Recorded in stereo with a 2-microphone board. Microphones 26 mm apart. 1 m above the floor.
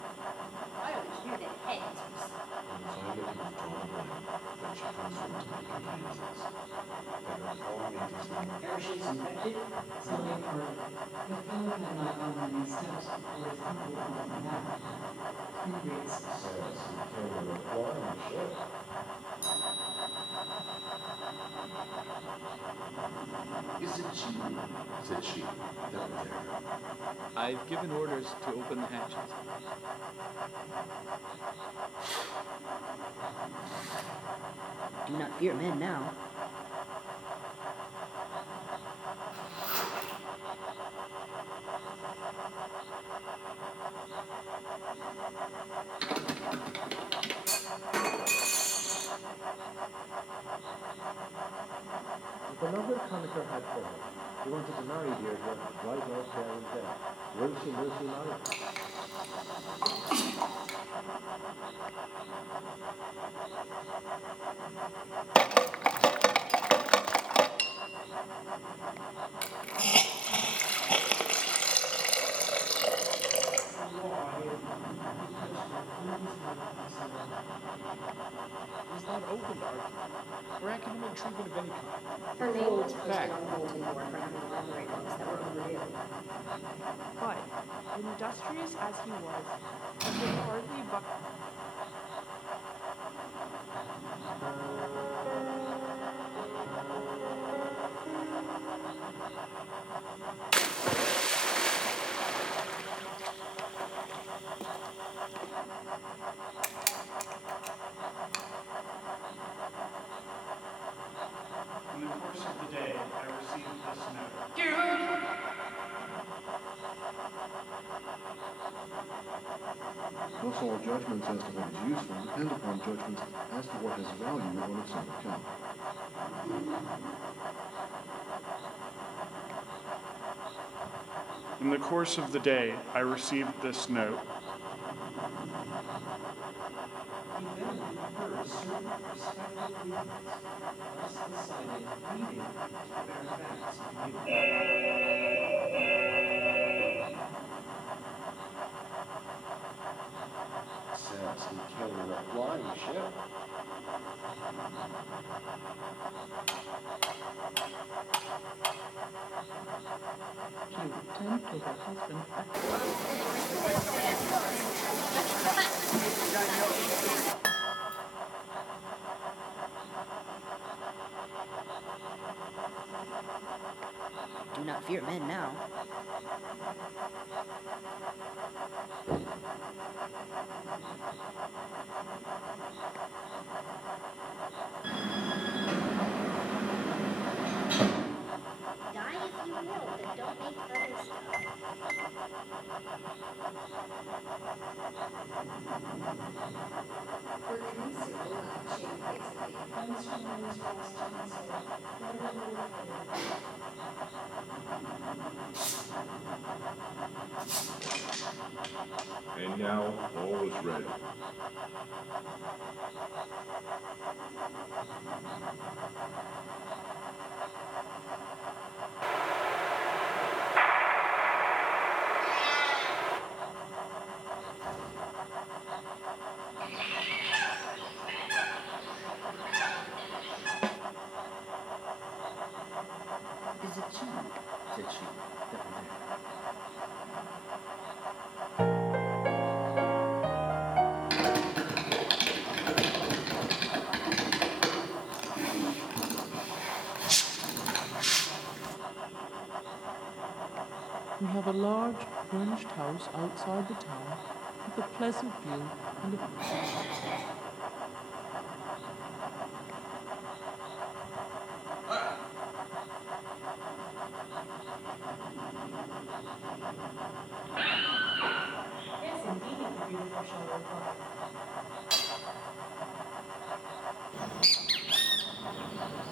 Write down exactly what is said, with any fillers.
I always knew that heads was... And finally you've drawn a line, which comes from taking Kansas. There are four meters long. Parachutes infected? Something for the film and I already steps to pull it from the map. Creates says you can't reply on the ship. Is it you? Said she. Down there. I've given orders to open the hatches. Do not fear men now. The novel chronicler had fallen. He wanted to marry Deirdre right off there and then. Will she, will she marry? He's not open to argument or academic treatment of any kind. Her name was posted on the bulletin board for having library books that were overdue. But, industrious as he was, he could hardly buck... In the course of the day, I received this note. Dude! Thus all judgments as to what is useful depend upon judgments as to what has value on its own account. In the course of the day, I received this note. He then conferred certain prospective movements, thus decided meeting Fairfax Says he killed a flying ship. She returned to her husband. Do not fear men now. Die if you will, but don't make other stuff. For considerable action, basically, comes from those lost counsel, and now all is ready. Is it you? Said she. We have a large furnished house outside the town with a pleasant view and a... Yes, indeed, the beautiful shall reply.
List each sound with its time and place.
0.8 s a woman speaking: 55° right (ahead or behind), 3 m
2.7 s a man speaking: 35° right (ahead or behind), 3 m
8.6 s a man speaking: 40° right (ahead or behind), 3 m
10.0 s a woman speaking: 85° right, 8.5 m
16.3 s a man speaking: 85° right, 3.5 m
19.4 s a chime: 80° right, 4 m
23.8 s a man speaking: 50° right (ahead or behind), 3 m
27.4 s a man speaking: 45° right (ahead or behind), 0.7 m
32.0 s keys jangling: 30° right (ahead or behind), 5.5 m
34.9 s a man speaking: 30° left (ahead or behind), 0.7 m
39.3 s a zipper: 50° right (ahead or behind), 3.5 m
46.0 s typing on a keyboard: 50° right (ahead or behind), 1.2 m
47.5 s a clunk: centre (ahead or behind), 2.5 m
52.5 s a man speaking: 60° right (ahead or behind), 1.2 m
58.5 s dripping: 10° right (ahead or behind), 2 m
59.8 s a sneeze: 25° right (ahead or behind), 4 m
65.3 s dripping: 40° left (ahead or behind), 0.6 m
67.6 s a bell: 70° left (ahead or behind), 1.0 m
69.4 s a hiss: 55° left (ahead or behind), 1.3 m
73.7 s a woman speaking: 70° right (ahead or behind), 8 m
78.9 s a man speaking: 20° left (ahead or behind), 1.0 m
82.4 s a woman speaking: 5° left (ahead or behind), 3 m
87.2 s a woman speaking: 55° left (ahead or behind), 0.8 m
90.0 s a door slam: 45° right (ahead or behind), 8.5 m
94.4 s a piano: 50° right (ahead or behind), 2 m
100.5 s a splash: 30° left (ahead or behind), 0.8 m
106.6 s a camera shutter: 5° left (ahead or behind), 1.0 m
111.9 s a man speaking: 40° right (ahead or behind), 5.5 m
114.6 s singing: 15° left (ahead or behind), 1.6 m
120.4 s a man speaking: 65° left (ahead or behind), 1.3 m
126.4 s laughter: 65° right (ahead or behind), 8.5 m
131.6 s a man speaking: 20° right (ahead or behind), 0.7 m
137.4 s a man speaking: 75° right (ahead or behind), 5.5 m
144.2 s an alarm: 50° right (ahead or behind), 9.5 m
150.9 s a man speaking: 80° right, 2 m
156.5 s cutlery clinking: 60° left (ahead or behind), 0.9 m
160.7 s a woman speaking: 75° left (ahead or behind), 1.3 m
162.5 s frying: 5° right (ahead or behind), 0.5 m
167.4 s a chime: 60° left (ahead or behind), 1.1 m
174.4 s a man speaking: 5° left (ahead or behind), 0.5 m
179.1 s knocking: 35° right (ahead or behind), 0.6 m
184.8 s a door slam: 75° right (ahead or behind), 3 m
188.8 s a woman speaking: centre (ahead or behind), 3 m
190.7 s a microwave: 20° right (ahead or behind), 0.6 m
197.5 s a woman speaking: 50° right (ahead or behind), 4 m
199.8 s a woman speaking: 35° right (ahead or behind), 7 m
203.1 s a snare drum: 50° right (ahead or behind), 7.5 m
205.5 s tearing paper: 55° right (ahead or behind), 6.5 m
207.8 s crushing: 20° left (ahead or behind), 2.5 m
209.3 s a man speaking: 55° left (ahead or behind), 1.5 m
219.0 s an explosion: 5° right (ahead or behind), 1.2 m
222.2 s a cat meowing: 25° left (ahead or behind), 3.5 m
224.3 s a cupboard door: centre (ahead or behind), 3.5 m
226.6 s a bird: 70° right (ahead or behind), 4.5 m
230.6 s a snare drum: 20° right (ahead or behind), 0.5 m
233.6 s a man speaking: 60° right (ahead or behind), 1.4 m
238.6 s a piano: 45° right (ahead or behind), 1.8 m
241.1 s typing on a keyboard: 65° right (ahead or behind), 2.5 m
247.0 s a whoosh: 10° left (ahead or behind), 1.8 m
251.2 s a woman speaking: 10° left (ahead or behind), 0.5 m
256.4 s a cough: 50° right (ahead or behind), 5.5 m
261.9 s a shout: 20° right (ahead or behind), 5.5 m
267.5 s a scream: 70° right (ahead or behind), 2.5 m
269.0 s a woman speaking: 85° right, 5 m
271.9 s hammering: 35° right (ahead or behind), 6.5 m
274.1 s a bird: 50° left (ahead or behind), 1.2 m